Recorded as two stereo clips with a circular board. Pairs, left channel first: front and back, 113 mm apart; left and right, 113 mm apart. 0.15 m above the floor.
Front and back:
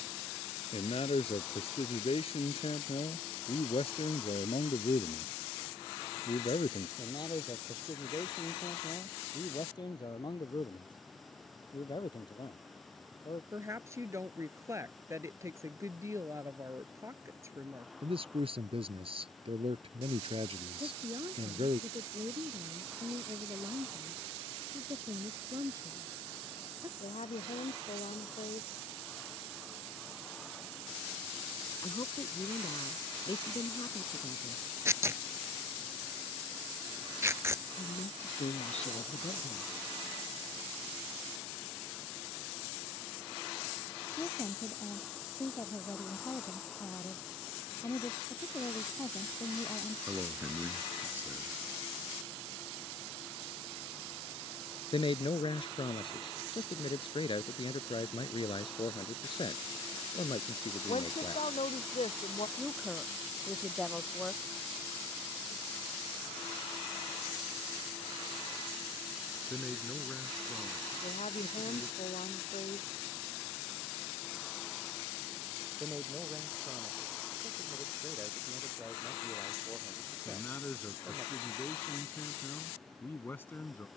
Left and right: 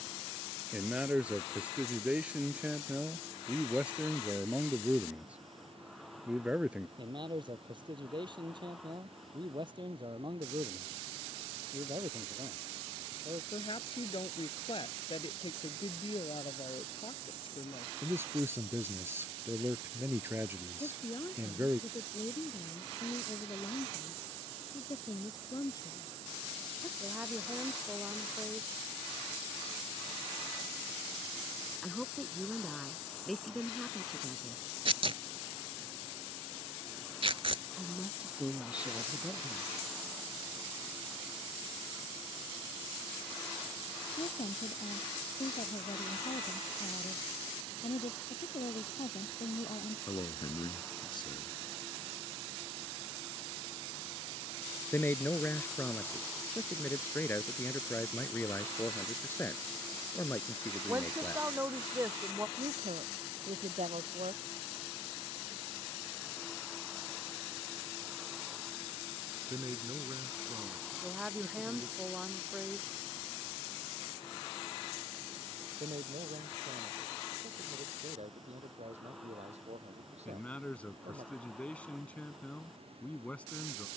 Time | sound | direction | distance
0.7 | a man speaking | 15° right | ?
7.0 | a man speaking | 45° right | ?
13.5 | a woman speaking | 120° left | ?
18.0 | a man speaking | 155° right | ?
20.8 | a woman speaking | 135° left | ?
27.0 | a woman speaking | 10° right | ?
31.8 | a woman speaking | straight ahead | ?
34.9 | tearing paper | 115° right | ?
37.8 | a woman speaking | 10° right | ?
44.1 | a woman speaking | 65° left | ?
50.1 | a man speaking | 115° left | ?
54.9 | a man speaking | 25° left | ?
60.9 | a woman speaking | 20° right | ?
62.6 | a woman speaking | 85° right | ?
69.5 | a man speaking | 85° right | ?
71.0 | a woman speaking | 5° right | ?
75.8 | a man speaking | 100° right | ?
80.2 | a man speaking | 35° left | ?